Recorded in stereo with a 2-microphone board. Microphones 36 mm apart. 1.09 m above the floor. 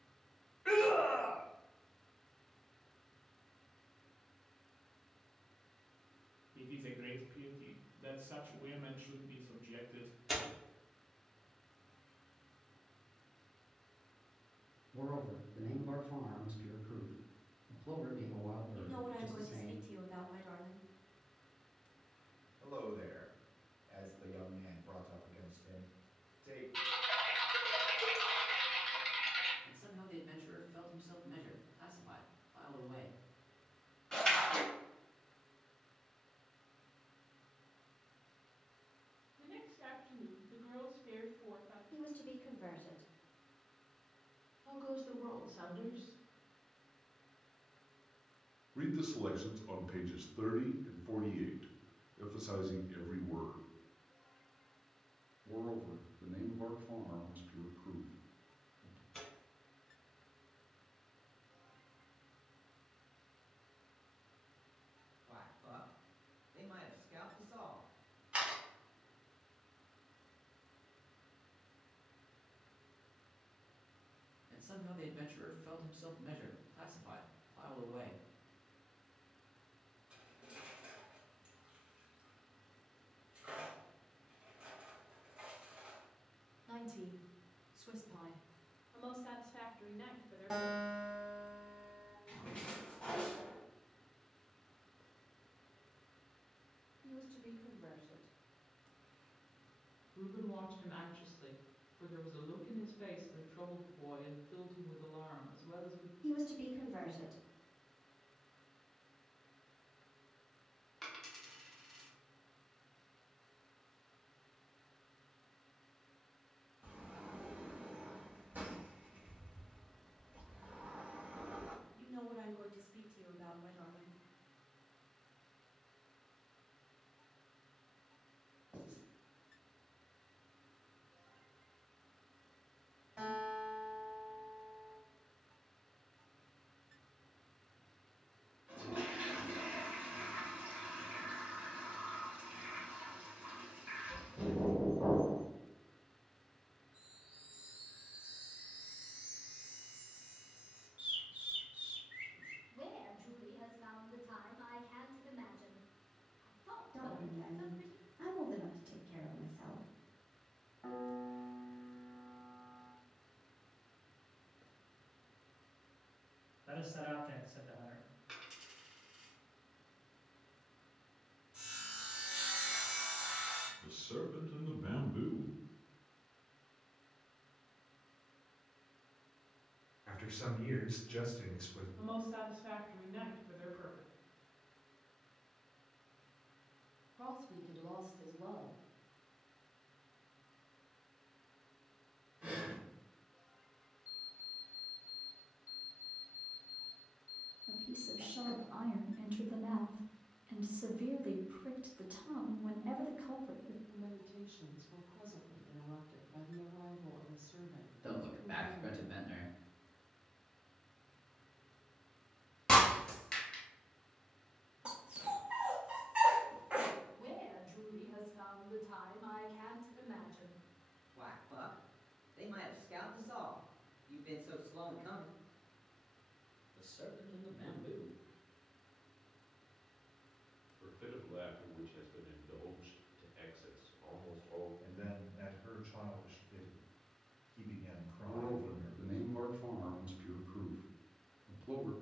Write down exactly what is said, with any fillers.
It is a great pity that such women should be subjected. Moreover, the name of our farm is pure proof. A plover being a wild You bird, know what I'm just the going to speak same. to you about, my darling. Hello there, as the young man brought up against him. Take. And somehow the adventurer felt himself measured, classified, filed away. The next afternoon the girls fared forth on. He was to be converted. How goes the world, Saunders? Read the selections on pages thirty and forty-eight, emphasizing every word. Moreover, the name of our farm was pure proof. Why, Buck, they might have scalped us all. And somehow the adventurer felt himself measured, classified, filed away. Nineteen. Swiss pie. A most satisfactory night for their... He was to be converted. Reuben watched him anxiously, for there was a look in his face that troubled the boy and filled him with alarm as well as with... He was to be converted. You know what I'm going to speak to you about, my darling. Where Julie has found the time, I can't imagine. I thought... Darling, darling, pretty... I'm old enough to take care of myself. Let us set out then, said the hunter. The serpent and the bamboo. After some years, Justinius was... A most satisfactory night for their purpose. Hrothwig had lost his love. A piece of sharp iron entered the mouth and severely pricked the tongue whenever the culprit... Her meditations were presently interrupted by the arrival of a servant. Don't look back, grunted Ventnor. Where Julie has found the time, I can't imagine. Why, Buck, they might have scalped us all. You've been so slow in coming. The serpent and the bamboo. Her fit of laughter, which has been indulged to excess, almost all... And then, at her childish pity, he began crying. Moreover, the name of our farm was pure proof. A plover...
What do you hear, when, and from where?
0.7 s a scream: 20° left (ahead or behind), 0.5 m
6.5 s a woman speaking: 85° right, 0.8 m
10.3 s tearing paper: centre (ahead or behind), 0.6 m
14.9 s a man speaking: 40° right (ahead or behind), 1.5 m
18.7 s a woman speaking: 20° right (ahead or behind), 0.7 m
22.6 s a man speaking: 60° right (ahead or behind), 1.1 m
26.7 s typing on a keyboard: 5° left (ahead or behind), 0.5 m
29.6 s a man speaking: 50° right (ahead or behind), 1.0 m
34.1 s a splash: 20° left (ahead or behind), 1.2 m
39.4 s a woman speaking: 50° right (ahead or behind), 0.7 m
41.9 s a woman speaking: 50° left (ahead or behind), 0.5 m
44.6 s a woman speaking: 40° right (ahead or behind), 1.2 m
48.8 s a man speaking: 15° right (ahead or behind), 0.6 m
55.5 s a man speaking: 50° right (ahead or behind), 0.5 m
59.1 s tearing paper: 15° left (ahead or behind), 1.2 m
65.3 s a man speaking: 70° right (ahead or behind), 0.9 m
68.3 s a camera shutter: 35° right (ahead or behind), 0.7 m
74.5 s a man speaking: 40° right (ahead or behind), 0.5 m
80.1 s cutlery clinking: 35° right (ahead or behind), 0.6 m
86.7 s a woman speaking: 15° right (ahead or behind), 0.6 m
88.9 s a woman speaking: 20° left (ahead or behind), 0.6 m
90.5 s a guitar: 15° right (ahead or behind), 0.6 m
92.3 s a splash: 25° left (ahead or behind), 1.1 m
97.0 s a woman speaking: 25° left (ahead or behind), 1.0 m
100.2 s a woman speaking: 30° left (ahead or behind), 1.1 m
106.2 s a woman speaking: 10° right (ahead or behind), 1.3 m
111.0 s a dropped coin: centre (ahead or behind), 0.7 m
116.8 s a sliding door: 55° right (ahead or behind), 0.7 m
121.9 s a woman speaking: 30° right (ahead or behind), 0.9 m
128.7 s writing: 35° right (ahead or behind), 1.5 m
133.2 s a guitar: 35° right (ahead or behind), 1.5 m
138.7 s a toilet flushing: 50° right (ahead or behind), 1.5 m
144.4 s knocking: 30° right (ahead or behind), 1.4 m
146.9 s a chime: 40° right (ahead or behind), 1.5 m
151.0 s a bird: 50° right (ahead or behind), 1.4 m
152.7 s a woman speaking: 15° right (ahead or behind), 0.9 m
156.9 s a woman speaking: 40° right (ahead or behind), 0.9 m
160.8 s a piano: 45° left (ahead or behind), 0.6 m
166.7 s a man speaking: 45° right (ahead or behind), 1.3 m
168.3 s a dropped coin: 20° right (ahead or behind), 1.4 m
171.5 s sawing: 30° right (ahead or behind), 1.3 m
173.8 s a man speaking: 35° right (ahead or behind), 1.4 m
180.1 s a man speaking: 20° left (ahead or behind), 0.8 m
182.0 s a woman speaking: 45° right (ahead or behind), 1.0 m
187.2 s a woman speaking: 25° right (ahead or behind), 0.8 m
192.4 s breathing: 40° right (ahead or behind), 0.8 m
194.1 s an alarm clock: 55° right (ahead or behind), 1.3 m
197.7 s a woman speaking: 45° right (ahead or behind), 0.6 m
203.9 s a woman speaking: 65° right (ahead or behind), 1.1 m
208.0 s a man speaking: 25° right (ahead or behind), 0.9 m
212.7 s breaking glass: 15° left (ahead or behind), 1.1 m
214.8 s a dog barking: 35° right (ahead or behind), 0.6 m
217.1 s a woman speaking: centre (ahead or behind), 1.2 m
221.2 s a man speaking: 45° right (ahead or behind), 1.1 m
226.8 s a man speaking: 10° left (ahead or behind), 1.0 m
230.8 s a man speaking: 30° right (ahead or behind), 0.9 m
234.8 s a man speaking: 25° right (ahead or behind), 0.9 m
238.2 s a man speaking: 30° right (ahead or behind), 0.7 m